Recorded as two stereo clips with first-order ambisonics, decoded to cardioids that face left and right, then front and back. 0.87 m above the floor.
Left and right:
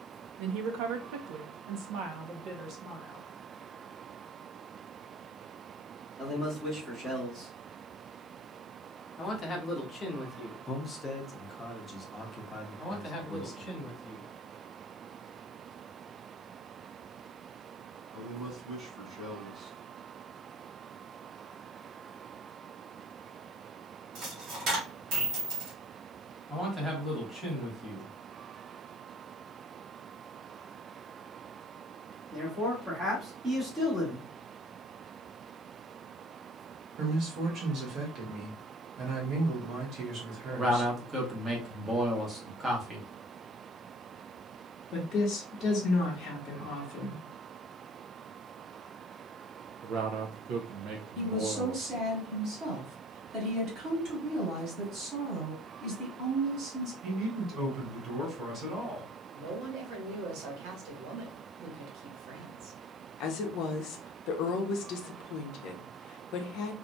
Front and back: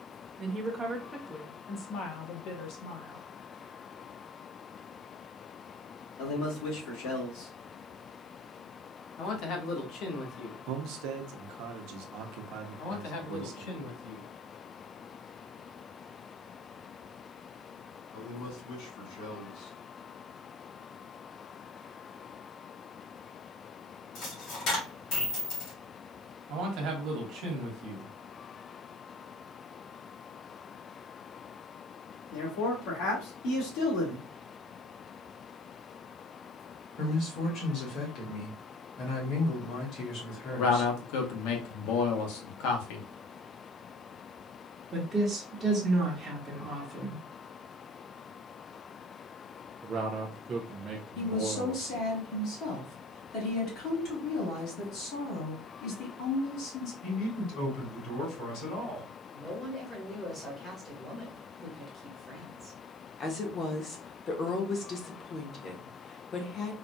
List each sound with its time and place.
0.4 s a woman speaking: 115° right, 0.8 m; by 3.2 s 25° right, 1.3 m
6.2 s a man speaking: 20° right, 1.8 m
9.2 s a man speaking: 30° left, 0.9 m
10.7 s a man speaking: 160° left, 0.8 m
12.8 s a man speaking: 20° left, 1.4 m
18.1 s a man speaking: 30° right, 2.5 m
24.1 s a dropped coin: 40° right, 1.8 m
26.5 s a man speaking: 175° left, 1.3 m
32.3 s a man speaking: 20° right, 1.8 m
37.0 s a man speaking: 40° right, 2 m
40.5 s a man speaking: 10° right, 1.1 m
44.9 s a woman speaking: 115° left, 1.0 m
49.8 s a man speaking: 115° right, 0.5 m
51.1 s a woman speaking: 40° right, 3 m
57.0 s a man speaking: 30° right, 3 m
59.3 s a woman speaking: 85° right, 1.4 m
63.2 s a woman speaking: 60° left, 0.7 m